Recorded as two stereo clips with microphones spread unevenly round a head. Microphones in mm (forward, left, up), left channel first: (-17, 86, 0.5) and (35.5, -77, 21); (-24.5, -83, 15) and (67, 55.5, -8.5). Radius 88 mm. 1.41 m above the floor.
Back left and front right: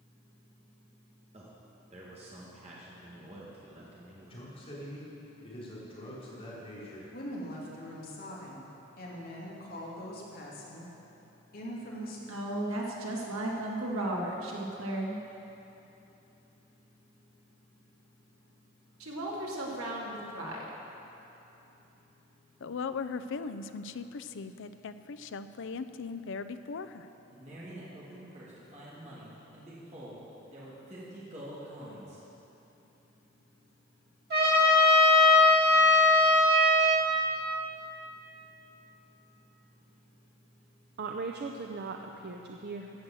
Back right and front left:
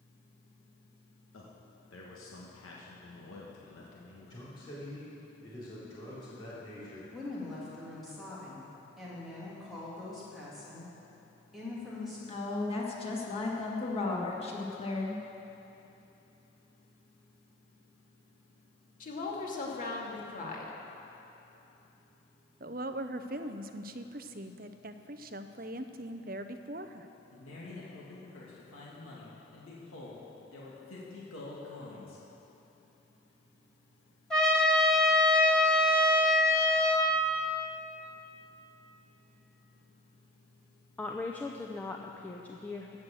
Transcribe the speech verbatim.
Uh, there was some passion and loyalty left in him. Don't say he. It is of drugs of that nature. Women left the room sighing, and men called those passing in from the... Oh, that's just like Uncle Robert, she declared. She walled herself round with pride. But what were her feelings when she perceived that every shelf lay empty and bare before her? Marian opened the purse to find the money, and behold, there were fifty gold coins. Aunt Rachel did not appear to hear her.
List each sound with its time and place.
1.3 s a man speaking: 130° right, 1.5 m
4.3 s a man speaking: 170° left, 4 m
7.1 s a woman speaking: 145° left, 2.5 m
12.3 s a woman speaking: 70° right, 2.5 m
19.0 s a woman speaking: 85° right, 2.5 m
22.6 s a woman speaking: 100° left, 0.6 m
27.3 s a man speaking: 130° right, 2.5 m
34.3 s a trumpet: 40° right, 1.8 m
41.0 s a woman speaking: 40° right, 0.7 m